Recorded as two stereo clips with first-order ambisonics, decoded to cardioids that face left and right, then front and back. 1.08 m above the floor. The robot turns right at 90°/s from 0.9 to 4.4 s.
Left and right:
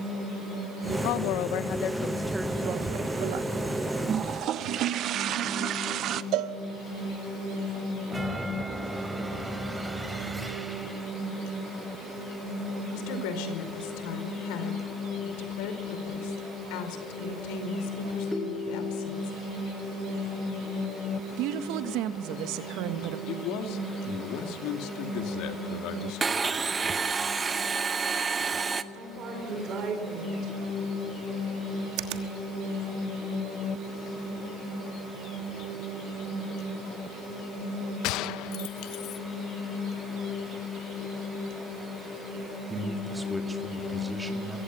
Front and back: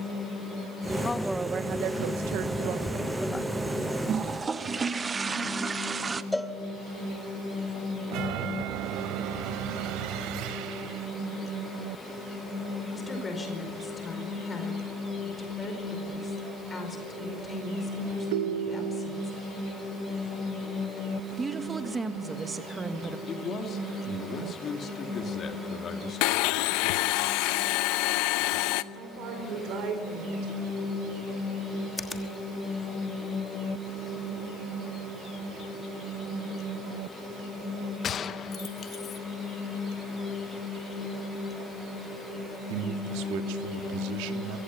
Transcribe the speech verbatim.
All, moreover, had their faces turned towards the bus. Mister Gresham at this time had declared purpose, asked and obtained his the absence. Beautiful examples of this occur in the... It was in the Westminster Gazette that I discovered. Remove the switch from the position now.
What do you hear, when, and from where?
1.0 s a woman speaking: 70° left, 0.7 m; by 3.5 s 70° right, 0.7 m
4.1 s a toilet flushing: 145° right, 0.7 m; by 6.2 s 115° right, 0.7 m
6.3 s a cowbell: 85° right, 1.0 m
8.1 s a chime: 170° right, 1.5 m
12.9 s a woman speaking: 75° left, 4.5 m
18.3 s a ringtone: 175° left, 0.8 m
21.4 s a woman speaking: 105° right, 1.4 m
23.3 s a man speaking: 60° left, 2.5 m
26.2 s a blender: 20° right, 0.7 m
28.9 s a woman speaking: 145° right, 4 m
32.0 s a finger snap: 80° right, 1.3 m
38.0 s a gunshot: 60° left, 0.8 m
42.7 s a man speaking: 170° right, 2.0 m